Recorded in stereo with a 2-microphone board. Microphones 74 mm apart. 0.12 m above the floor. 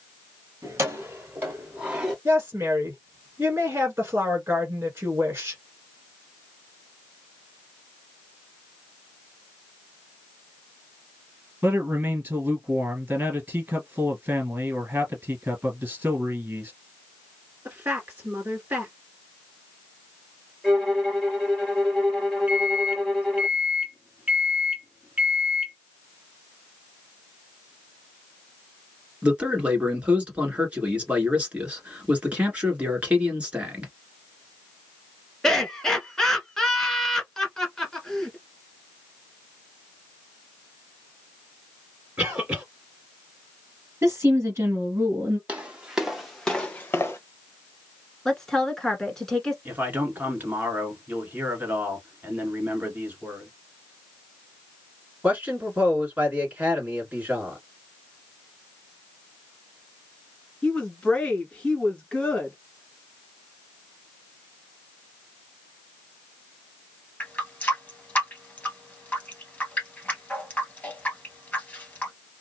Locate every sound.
0.6 s keys jangling: 40° right (ahead or behind), 1.8 m; by 2.1 s 10° right (ahead or behind), 1.5 m
2.2 s a woman speaking: 30° right (ahead or behind), 1.3 m
11.6 s a man speaking: 25° right (ahead or behind), 1.5 m
17.6 s a woman speaking: 25° right (ahead or behind), 1.9 m
20.6 s a violin: centre (ahead or behind), 1.6 m
22.5 s a microwave: 20° right (ahead or behind), 0.9 m
29.2 s a man speaking: 20° right (ahead or behind), 1.5 m
35.4 s laughter: 5° left (ahead or behind), 1.1 m
42.2 s a cough: 15° right (ahead or behind), 2 m
44.0 s a woman speaking: 30° right (ahead or behind), 2.0 m
45.5 s footsteps: 20° right (ahead or behind), 1.3 m; by 47.2 s 35° left (ahead or behind), 0.9 m
48.2 s a woman speaking: 5° left (ahead or behind), 1.3 m
49.6 s a man speaking: 25° right (ahead or behind), 1.5 m
55.2 s a man speaking: 25° right (ahead or behind), 1.8 m
60.6 s a woman speaking: 10° left (ahead or behind), 1.5 m
67.2 s a running tap: 20° left (ahead or behind), 1.4 m